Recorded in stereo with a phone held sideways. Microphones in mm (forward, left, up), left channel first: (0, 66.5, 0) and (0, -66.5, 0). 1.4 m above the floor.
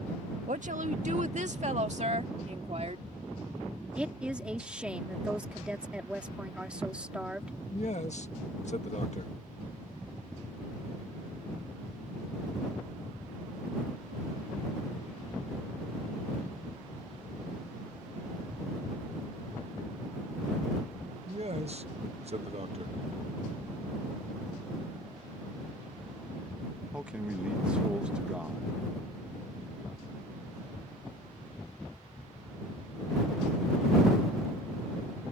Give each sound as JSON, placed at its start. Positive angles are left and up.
{"t": 0.5, "sound": "a woman speaking", "side_deg": -65}
{"t": 4.0, "sound": "a woman speaking", "side_deg": -10}
{"t": 7.7, "sound": "a man speaking", "side_deg": 55}
{"t": 21.3, "sound": "a man speaking", "side_deg": -50}
{"t": 26.9, "sound": "a man speaking", "side_deg": -5}